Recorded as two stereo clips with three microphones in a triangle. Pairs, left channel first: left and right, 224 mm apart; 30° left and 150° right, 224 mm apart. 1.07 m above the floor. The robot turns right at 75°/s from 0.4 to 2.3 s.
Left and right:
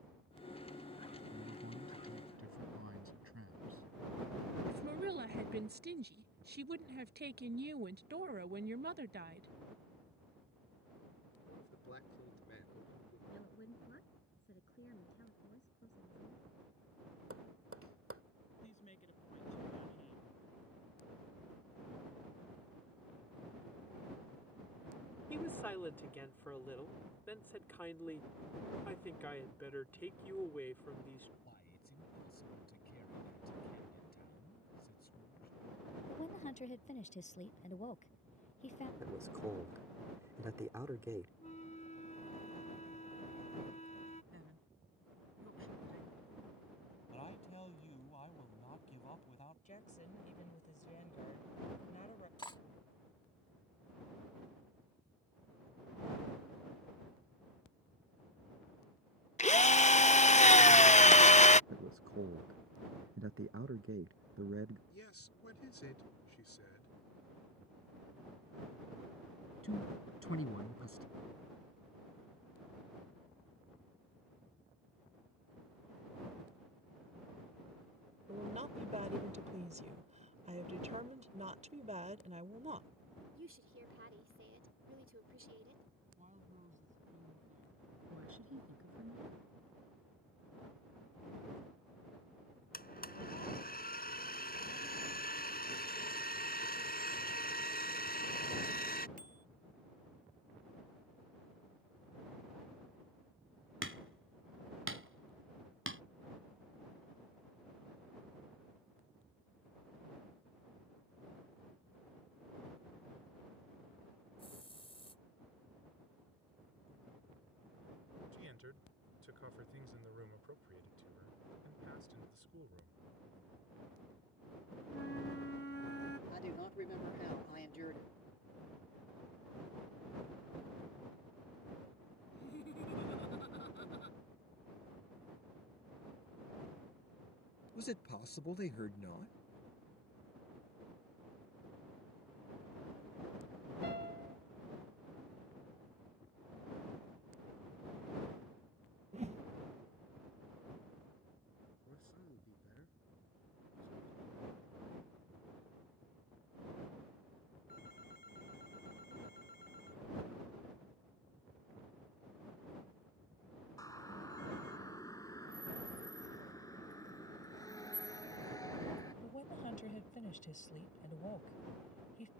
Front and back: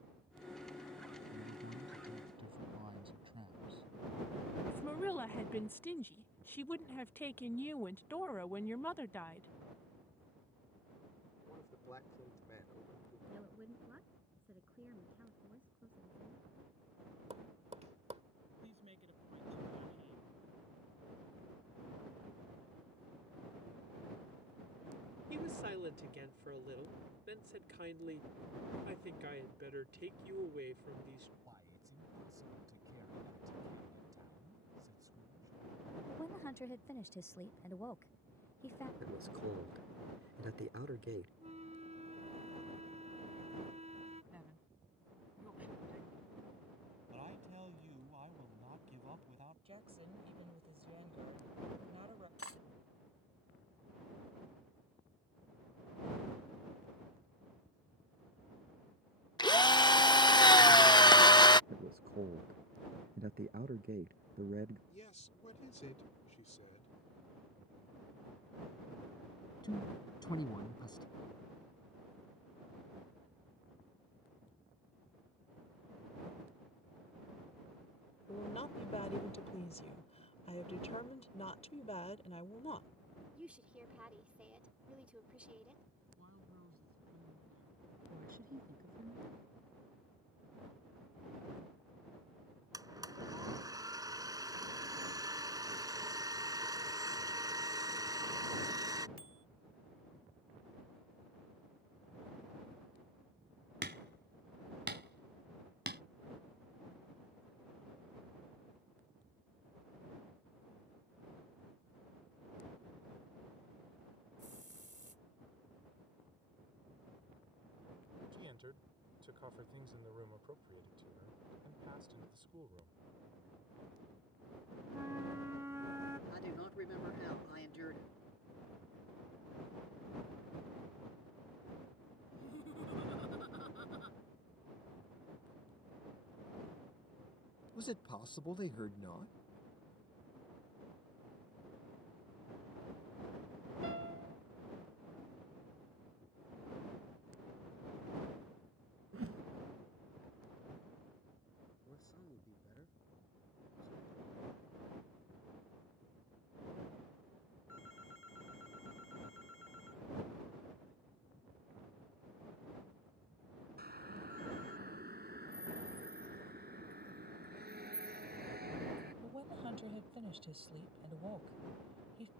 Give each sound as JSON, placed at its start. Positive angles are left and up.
{"t": 1.3, "sound": "a man speaking", "azimuth_deg": -160}
{"t": 4.7, "sound": "a woman speaking", "azimuth_deg": -50}
{"t": 11.5, "sound": "a man speaking", "azimuth_deg": 105}
{"t": 13.3, "sound": "a woman speaking", "azimuth_deg": 130}
{"t": 17.3, "sound": "tapping", "azimuth_deg": -90}
{"t": 18.6, "sound": "a woman speaking", "azimuth_deg": 150}
{"t": 25.3, "sound": "a woman speaking", "azimuth_deg": 170}
{"t": 31.4, "sound": "a man speaking", "azimuth_deg": 135}
{"t": 36.1, "sound": "a woman speaking", "azimuth_deg": 100}
{"t": 39.0, "sound": "a man speaking", "azimuth_deg": -170}
{"t": 41.4, "sound": "a flute", "azimuth_deg": 150}
{"t": 44.3, "sound": "a woman speaking", "azimuth_deg": -65}
{"t": 47.1, "sound": "a man speaking", "azimuth_deg": 150}
{"t": 49.6, "sound": "a woman speaking", "azimuth_deg": 145}
{"t": 52.4, "sound": "cutlery clinking", "azimuth_deg": 20}
{"t": 59.4, "sound": "a drill", "azimuth_deg": 80}
{"t": 61.7, "sound": "a man speaking", "azimuth_deg": -100}
{"t": 64.9, "sound": "a man speaking", "azimuth_deg": 90}
{"t": 69.6, "sound": "a man speaking", "azimuth_deg": 100}
{"t": 78.3, "sound": "a woman speaking", "azimuth_deg": -30}
{"t": 83.3, "sound": "a woman speaking", "azimuth_deg": -65}
{"t": 86.2, "sound": "a woman speaking", "azimuth_deg": -145}
{"t": 88.1, "sound": "a woman speaking", "azimuth_deg": -100}
{"t": 92.7, "sound": "a blender", "azimuth_deg": 135}
{"t": 99.2, "sound": "a bicycle bell", "azimuth_deg": -140}
{"t": 103.8, "sound": "hammering", "azimuth_deg": -110}
{"t": 114.4, "sound": "a hiss", "azimuth_deg": 155}
{"t": 118.3, "sound": "a man speaking", "azimuth_deg": -80}
{"t": 124.9, "sound": "a flute", "azimuth_deg": 130}
{"t": 126.3, "sound": "a man speaking", "azimuth_deg": 40}
{"t": 132.3, "sound": "laughter", "azimuth_deg": 50}
{"t": 137.8, "sound": "a man speaking", "azimuth_deg": 90}
{"t": 143.8, "sound": "a piano", "azimuth_deg": -130}
{"t": 149.1, "sound": "a whoosh", "azimuth_deg": -155}
{"t": 151.8, "sound": "a man speaking", "azimuth_deg": 105}
{"t": 157.7, "sound": "a phone ringing", "azimuth_deg": 45}
{"t": 163.8, "sound": "a siren", "azimuth_deg": 165}
{"t": 169.2, "sound": "a woman speaking", "azimuth_deg": 145}